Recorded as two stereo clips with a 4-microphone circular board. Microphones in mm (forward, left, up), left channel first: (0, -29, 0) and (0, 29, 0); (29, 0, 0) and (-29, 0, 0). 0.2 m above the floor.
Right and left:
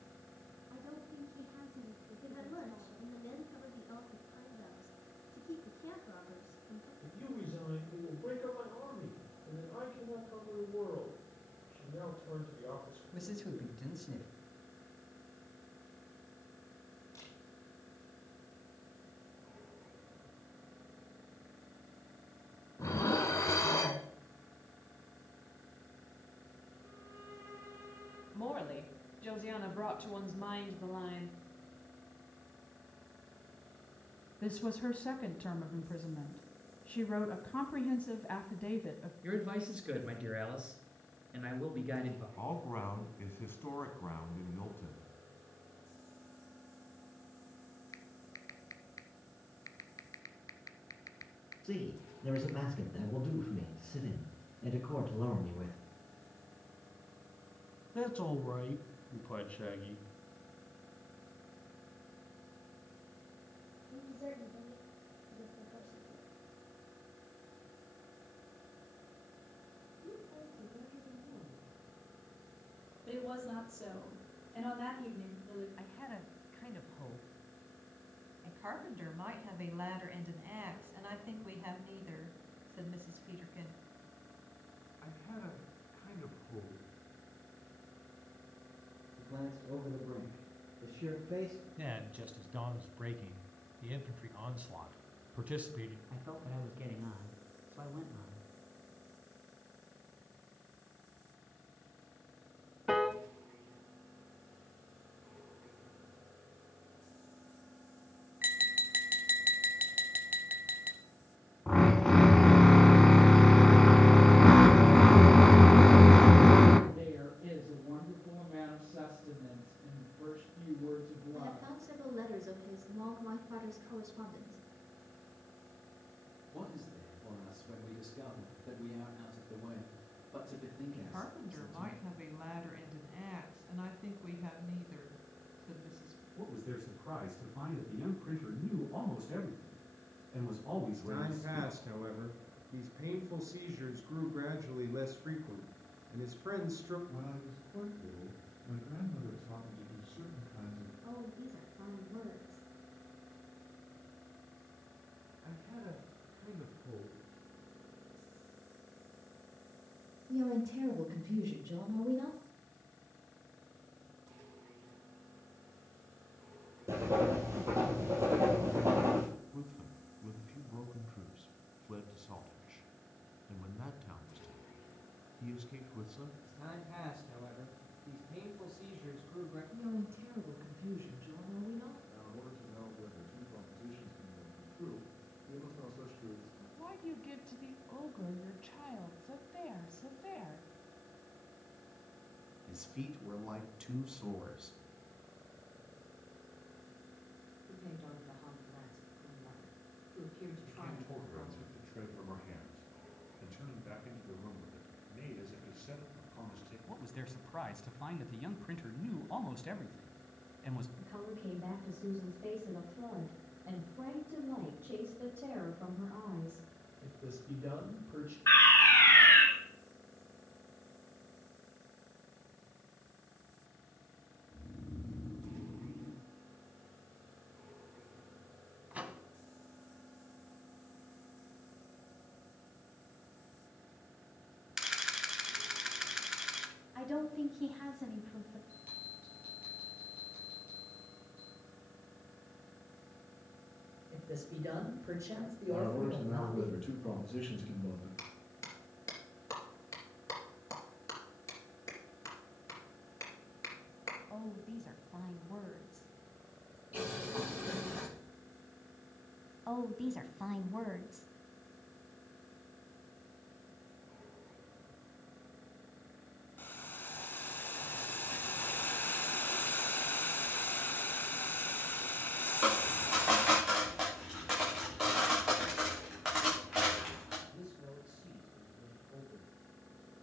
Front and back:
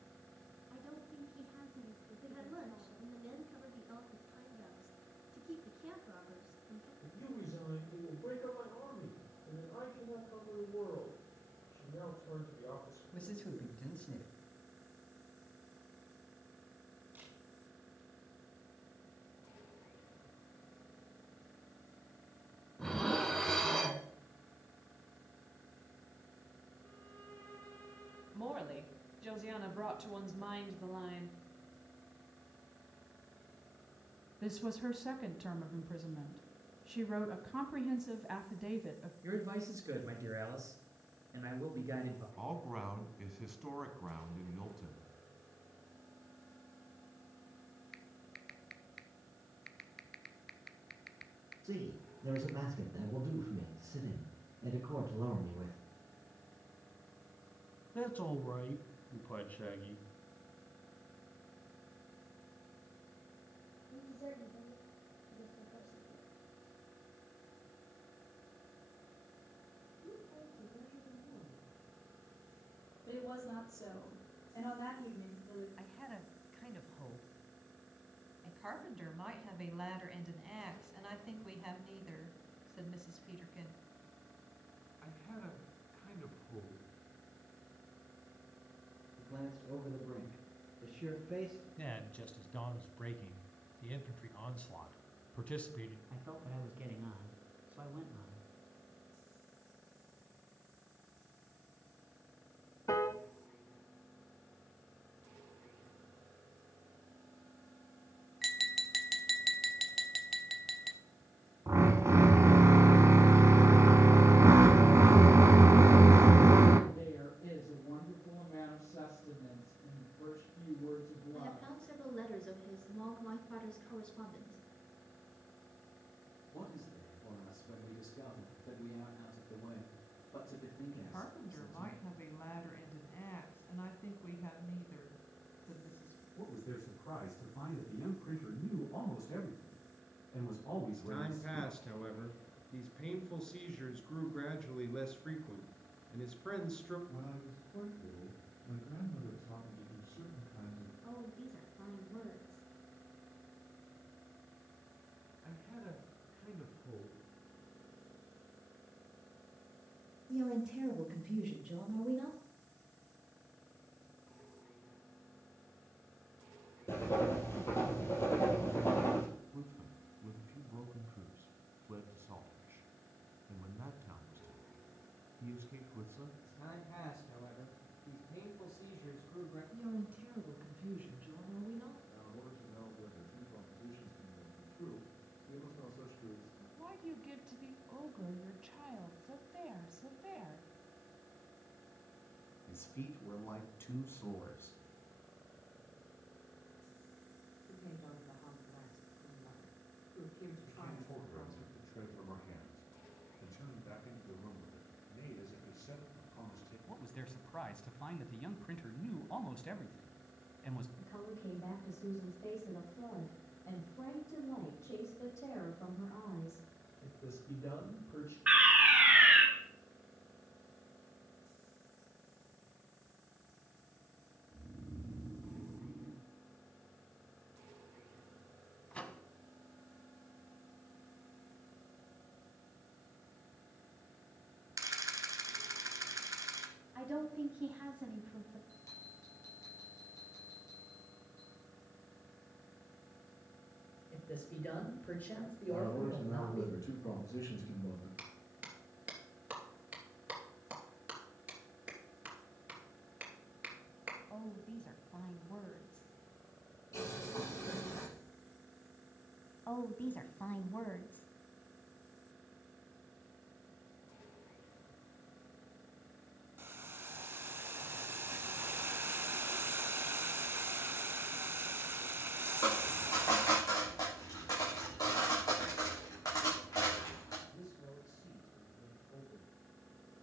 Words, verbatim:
I don't think he has any specific. We had lunch, and the men covered the elk with pine boughs to keep the camp robbers from touching. If you resign, it will break up my army, and then I cannot cover the world. She now turned to the office. Missus Hoopington sniffed. Morally, Josiana brought to one's mind the line. This was her second term of imprisonment. She wrote a comprehensive affidavit of... Your advice is good, my dear Alice, and I will be guided by... All ground is historic ground in Milton. See, there is a basket that will do for me to sit in, and a cord to lower me with. That's all right, replied Shaggy. You deserve it, buddy. You get the person to it. You told you what you were doing. But it was not so. And on that evening, the... I had a kind of hope. A carpenter might have a ladder and an axe, and I think we have neither, said Missus Peterkin. I had a kind of hope. Glanced over the brink. The sheer face. Then, just as dawn was breaking, the infantry onslaught participated. I felt that I was getting on, so I went on. Correspondence. What is there for us when we discover that we are out of the way, but to bethink us? Carpenter might have a ladder and an axe, and I think we have neither, said Missus What was their surprise to find that the young printer knew almost everything, and was always ready to speak. Time passed, however. These painful seizures grew gradually less frequent, and his friends stroked. When I was quite little, my grandmother taught me to do certain kinds of... Oh, these are fine words. I had a kind of hope. We are in terrible confusion, John, are we not? Ruthven, with a few broken troops, fled to Saltwich, and when that town was taken, he escaped with some... Time passed, however. These painful seizures grew... We are in terrible confusion, John, are we not? Now, in order to know whether two propositions can be true, we must know such truths. Why do you give to the ogre your child, so fair, so fair? His feet were like two swords. Depend on the hung glass of Queen Mother, who appeared to try to hold her took the tray from our hands, and turning back into the room with it, made as if it set upon the stick. What was their surprise to find that the young printer knew almost everything, and was... The color came back to Susan's face in a flood, and frank delight chased the terror from her eyes. If this be done, perch... I don't think he has any proof of... If this be done, perchance the orphan will not be... Whether two propositions can bond it. Oh, these are fine words. Oh, these are fine words.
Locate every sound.
0.7 s a woman speaking: 110° left, 2 m
2.2 s a woman speaking: 105° right, 2 m
7.0 s a man speaking: 25° right, 4.5 m
13.1 s a man speaking: 5° right, 1.6 m
17.1 s a camera shutter: 125° right, 3.5 m
22.8 s dishes clattering: 80° right, 1.3 m
26.8 s a violin: 50° left, 3 m
28.3 s a woman speaking: 115° right, 1.5 m
34.4 s a woman speaking: 110° right, 1.1 m
39.2 s a man speaking: 160° left, 2.5 m
42.4 s a man speaking: 100° right, 1.8 m
47.9 s typing on a keyboard: 85° right, 0.8 m
51.6 s a man speaking: 165° right, 2 m
58.0 s a man speaking: 40° right, 1.3 m
63.9 s a woman speaking: 10° right, 5 m
70.0 s a woman speaking: 45° left, 4.5 m
73.1 s a woman speaking: 10° right, 6.5 m
75.8 s a man speaking: 80° right, 1.1 m
78.4 s a woman speaking: 105° left, 1.7 m
85.0 s a man speaking: 70° right, 2 m
89.2 s a man speaking: 95° left, 2.5 m
91.8 s a man speaking: 45° left, 1.1 m
96.1 s a man speaking: 130° left, 2.5 m
102.9 s a piano: 5° left, 0.5 m
108.4 s tapping: 90° left, 0.9 m
111.7 s a drill: 170° right, 0.8 m
116.9 s a woman speaking: 25° left, 6.5 m
121.3 s a woman speaking: 70° left, 3 m
126.5 s a man speaking: 5° left, 8 m
130.9 s a woman speaking: 20° left, 1.2 m
136.3 s a man speaking: 15° left, 7.5 m
140.9 s a man speaking: 75° left, 2.5 m
147.1 s a man speaking: 15° right, 5.5 m
151.0 s a woman speaking: 80° left, 3 m
155.4 s a man speaking: 95° left, 2.5 m
160.3 s a woman speaking: 105° left, 3 m
166.9 s writing: 45° left, 2.5 m
169.5 s a man speaking: 165° left, 1.6 m
176.4 s a man speaking: 10° left, 8 m
179.7 s a woman speaking: 125° left, 2 m
182.1 s a man speaking: 5° right, 7.5 m
186.8 s a woman speaking: 130° right, 1.1 m
192.7 s a man speaking: 15° left, 1.7 m
197.7 s a woman speaking: 10° right, 6.5 m
200.7 s a man speaking: 5° right, 5 m
206.9 s a man speaking: 30° right, 1.0 m
211.0 s a woman speaking: 35° left, 8.5 m
217.0 s a man speaking: 35° left, 7.5 m
218.5 s a fire alarm: 120° right, 4.5 m
224.5 s snoring: 140° right, 0.8 m
228.9 s a microwave: 50° left, 0.9 m
234.8 s a camera shutter: 170° left, 1.3 m
236.9 s a woman speaking: 160° left, 1.6 m
238.7 s a bell: 30° left, 5.5 m
244.1 s a man speaking: 60° left, 4.5 m
245.7 s a man speaking: 10° right, 5 m
248.2 s a clap: 115° right, 3 m
254.3 s a woman speaking: 20° right, 1.3 m
256.9 s boiling: 30° left, 8 m
259.7 s a woman speaking: 5° left, 1.1 m
266.6 s boiling: 140° right, 0.7 m
272.6 s a dropped coin: 10° left, 7 m
277.5 s a man speaking: 20° left, 6.5 m